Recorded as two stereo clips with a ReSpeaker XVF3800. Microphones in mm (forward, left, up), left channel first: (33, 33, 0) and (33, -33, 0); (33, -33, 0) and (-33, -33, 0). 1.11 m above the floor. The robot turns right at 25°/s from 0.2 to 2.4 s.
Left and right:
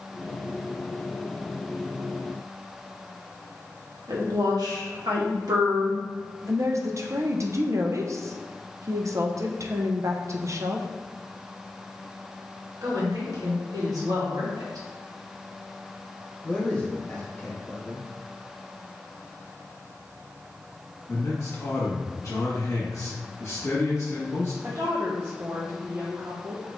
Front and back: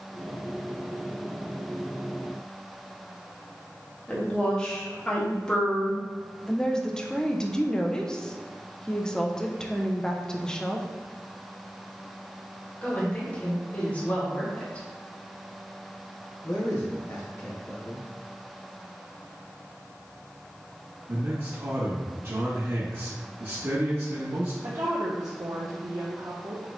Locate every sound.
4.1 s a woman speaking: 80° right, 1.4 m
6.5 s a woman speaking: 75° right, 0.6 m
12.8 s a woman speaking: 70° right, 1.6 m
16.4 s a man speaking: 30° left, 1.2 m
21.1 s a man speaking: 135° left, 1.5 m
24.6 s a woman speaking: 140° right, 0.7 m